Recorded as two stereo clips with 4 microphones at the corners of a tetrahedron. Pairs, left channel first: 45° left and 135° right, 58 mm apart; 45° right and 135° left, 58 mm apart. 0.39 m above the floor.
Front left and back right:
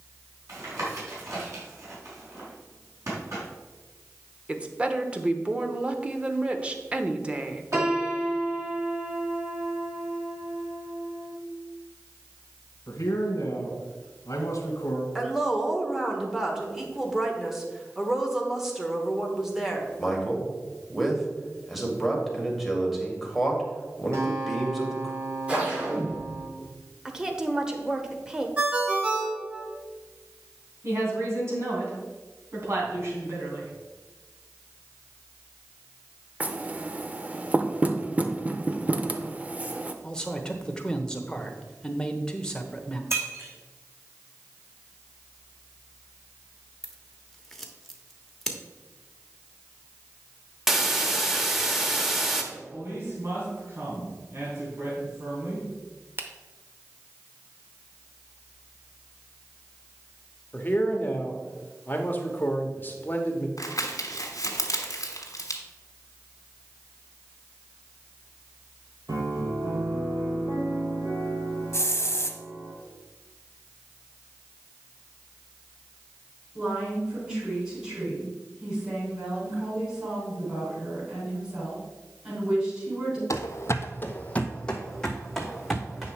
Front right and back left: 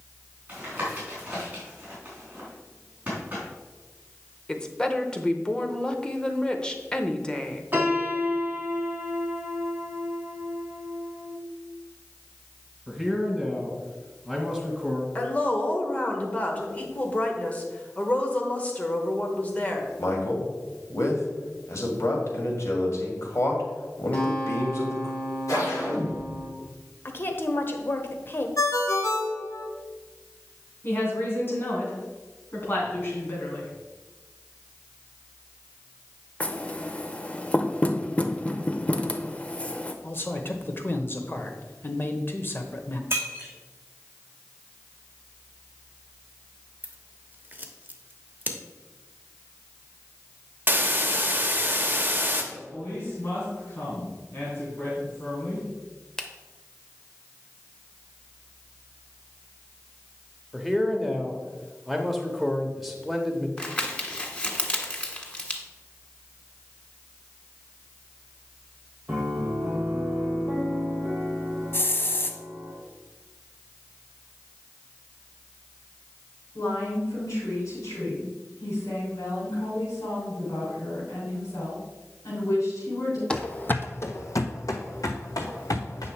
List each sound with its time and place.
0.5 s tapping: 160° right, 4 m
4.5 s a woman speaking: 100° right, 0.8 m
7.7 s a piano: 170° right, 3 m
12.9 s a man speaking: 50° left, 1.5 m
15.2 s a woman speaking: 55° right, 1.3 m
20.0 s a man speaking: 45° right, 2.0 m
24.1 s a guitar: 105° right, 3 m
25.5 s a whoosh: 70° right, 3.5 m
27.1 s a woman speaking: 60° right, 1.1 m
28.6 s a ringtone: 65° right, 1.6 m
30.8 s a woman speaking: 95° right, 3 m
36.4 s knocking: 90° right, 0.7 m
40.0 s a man speaking: 25° right, 1.0 m
43.1 s breaking glass: 175° right, 2 m
46.8 s scissors: 125° left, 1.0 m
50.7 s a hiss: 145° left, 1.0 m
52.5 s a man speaking: 90° right, 3 m
56.2 s a finger snap: 120° right, 0.8 m
60.5 s a man speaking: 45° left, 1.1 m
63.6 s crumpling: 25° left, 1.3 m
69.1 s a piano: 155° right, 2 m
71.7 s a hiss: 5° left, 0.8 m
76.5 s a woman speaking: 65° right, 3.5 m
83.3 s running footsteps: 30° left, 0.9 m; by 86.1 s 50° right, 2.5 m